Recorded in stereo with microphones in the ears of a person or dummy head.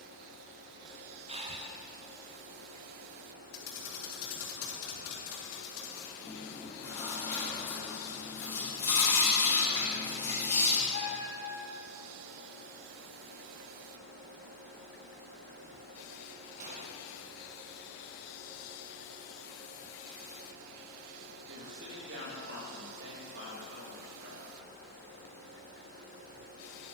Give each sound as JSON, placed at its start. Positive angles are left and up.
{"t": 1.3, "sound": "breathing", "side_deg": -30, "distance_m": 0.6}
{"t": 3.5, "sound": "typing on a keyboard", "side_deg": 50, "distance_m": 3.5}
{"t": 6.2, "sound": "chewing", "side_deg": 20, "distance_m": 4.0}
{"t": 10.9, "sound": "a piano", "side_deg": -40, "distance_m": 3.5}
{"t": 16.6, "sound": "a gunshot", "side_deg": -45, "distance_m": 1.4}
{"t": 21.5, "sound": "a woman speaking", "side_deg": -70, "distance_m": 3.0}